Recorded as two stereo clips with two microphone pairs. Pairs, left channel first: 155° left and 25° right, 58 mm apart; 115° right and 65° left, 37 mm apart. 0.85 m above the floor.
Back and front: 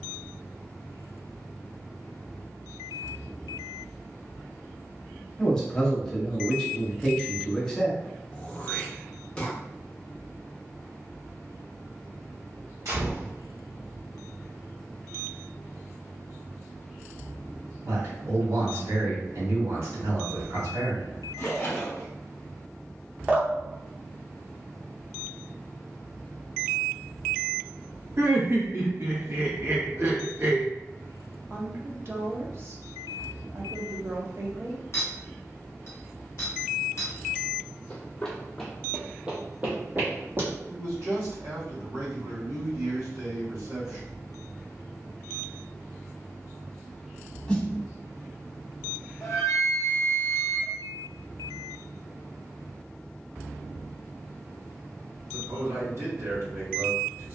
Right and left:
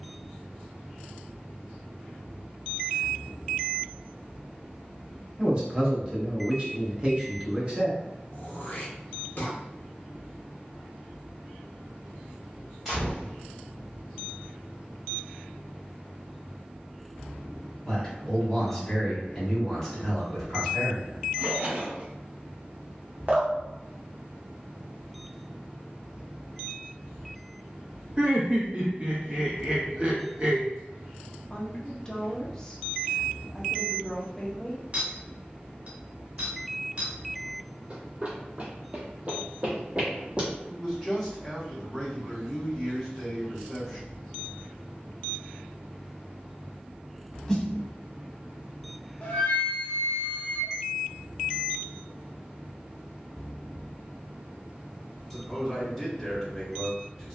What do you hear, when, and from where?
5.4 s a man speaking: 85° left, 0.9 m
8.3 s throat clearing: 135° right, 0.7 m
12.8 s a gunshot: 20° right, 1.6 m
17.9 s a man speaking: 35° right, 1.9 m
21.4 s a splash: 110° left, 0.7 m
23.3 s dripping: 30° left, 0.5 m
28.2 s laughter: 5° left, 0.9 m
31.5 s a woman speaking: 55° right, 0.7 m
34.9 s a clink: 120° left, 0.8 m
37.9 s running footsteps: 100° left, 1.1 m; by 40.5 s 5° left, 1.4 m
40.7 s a man speaking: 25° right, 1.3 m
47.5 s a snare drum: 160° right, 0.7 m
49.2 s a flute: 165° right, 0.5 m
55.3 s a man speaking: 30° right, 1.3 m